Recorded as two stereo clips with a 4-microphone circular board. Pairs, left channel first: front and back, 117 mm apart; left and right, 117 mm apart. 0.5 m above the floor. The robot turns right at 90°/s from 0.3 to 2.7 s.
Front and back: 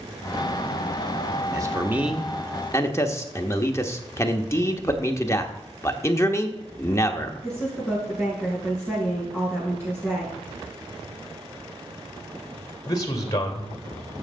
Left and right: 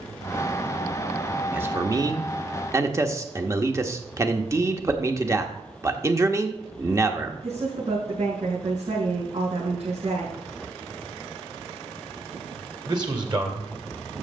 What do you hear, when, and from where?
1.5 s a man speaking: 155° right, 1.1 m; by 7.3 s 45° right, 1.1 m
7.4 s a woman speaking: 95° right, 6 m
12.9 s a man speaking: 50° right, 2.5 m